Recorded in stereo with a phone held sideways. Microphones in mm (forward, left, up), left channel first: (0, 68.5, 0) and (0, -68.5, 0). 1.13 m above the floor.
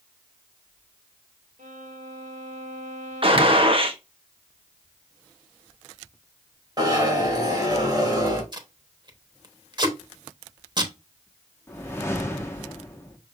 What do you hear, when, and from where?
1.6 s a violin: 70° right (ahead or behind), 1.5 m
3.2 s a gunshot: 45° right (ahead or behind), 1.2 m
6.8 s a zipper: 30° right (ahead or behind), 3 m
8.5 s tape being pulled: 35° right (ahead or behind), 1.1 m
11.7 s a whoosh: 20° left (ahead or behind), 1.3 m